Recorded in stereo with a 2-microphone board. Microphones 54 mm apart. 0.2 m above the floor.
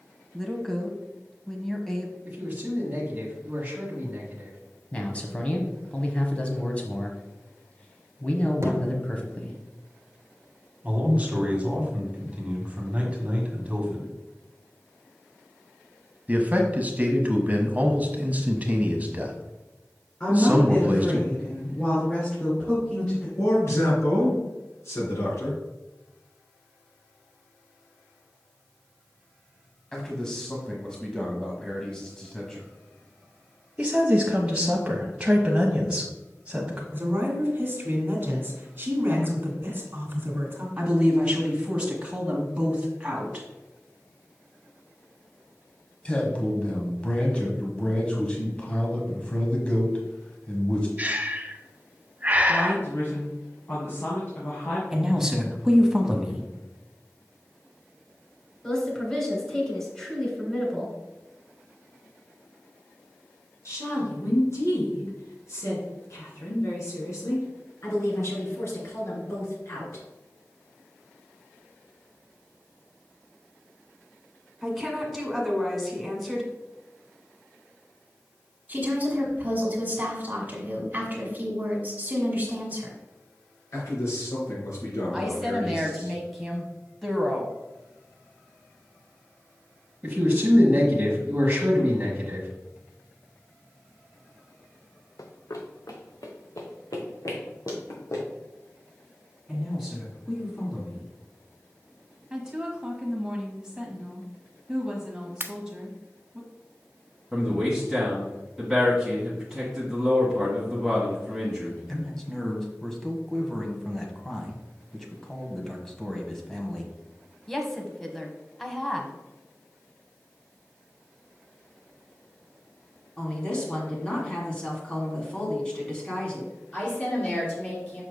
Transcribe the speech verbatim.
Little goat, when you're able... If you assume the negative, you are sure to be negative. Now, Sophronian, only half a dozen words more. We know one another perfectly. A long story is often continued from night to night until vivid. The effect is stated to have been almost instantaneous death. I'm not afraid, while the rest were poking to the... For example, said the doctor, after this, something must be done about Paradise's detention. He says he's come to supper, tripe and onions, said the cook. As a writer of history and legends, she ranks with the best authors of her time. I believe I shall be forced to call them both out. Ted pulled down branch after branch which he piled up in front of the goat and was... Lines written on the summit of a high... And now, sir, will you follow me? The list of provisions taken is truly formidable. Shall you indeed? Said Catherine very seriously. I believe I shall be forced to call them both out. I cannot do otherwise, he answered. She turns with her proposal to a staff doctor who, after a few words, soon understands her. After this, something must be done. I sent him there to make him thorough. If you assume the negative, you are sure to be negative. And now, sir, will you follow me? At two o'clock in the morning, the sentinel, who was an old soldier... From the waist down, the barricade had protected the lower part of the body from injury. Emmons' nerves were still quivering from that crime, which recalled the dark story of his family. Yes, said the fiddler, I have. Only this one did not have the self-color with foliage to disguise it. I sent him there to make him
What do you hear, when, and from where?
0.3 s a woman speaking: 5° left (ahead or behind), 1.1 m
2.2 s a man speaking: 25° right (ahead or behind), 1.5 m
4.9 s a man speaking: 20° left (ahead or behind), 1.1 m
8.6 s a thud: 60° right (ahead or behind), 1.5 m
10.8 s a man speaking: 25° right (ahead or behind), 1.6 m
16.3 s a man speaking: 30° right (ahead or behind), 1.1 m
20.2 s a woman speaking: 25° left (ahead or behind), 3 m
23.4 s a man speaking: 55° left (ahead or behind), 3 m
29.9 s a man speaking: 10° left (ahead or behind), 1.3 m
33.8 s a woman speaking: 20° right (ahead or behind), 1.0 m
36.9 s a woman speaking: 40° right (ahead or behind), 1.9 m
40.8 s a woman speaking: 20° right (ahead or behind), 1.5 m
46.0 s a man speaking: 20° left (ahead or behind), 1.1 m
51.0 s breathing: 30° right (ahead or behind), 0.6 m
52.5 s a woman speaking: 35° left (ahead or behind), 1.9 m
54.9 s a man speaking: 10° right (ahead or behind), 1.1 m
58.6 s a woman speaking: 10° left (ahead or behind), 2.5 m
63.6 s a woman speaking: 60° left (ahead or behind), 2.5 m
67.8 s a woman speaking: 55° left (ahead or behind), 2.5 m
74.6 s a woman speaking: centre (ahead or behind), 1.8 m
78.7 s a woman speaking: 35° right (ahead or behind), 2.0 m
83.7 s a man speaking: 60° left (ahead or behind), 3.5 m
85.1 s a woman speaking: centre (ahead or behind), 1.0 m
90.0 s a man speaking: 25° right (ahead or behind), 1.4 m
95.2 s running footsteps: 80° left, 0.8 m; by 98.2 s 75° left (ahead or behind), 3 m
99.5 s a man speaking: 15° left (ahead or behind), 1.7 m
102.3 s a woman speaking: 15° right (ahead or behind), 1.5 m
105.4 s a pop: 40° right (ahead or behind), 0.6 m
107.3 s a man speaking: centre (ahead or behind), 1.5 m
111.9 s a man speaking: 5° left (ahead or behind), 1.2 m
117.5 s a woman speaking: 5° left (ahead or behind), 1.0 m
123.2 s a woman speaking: 20° left (ahead or behind), 2 m
126.7 s a woman speaking: 30° left (ahead or behind), 3.5 m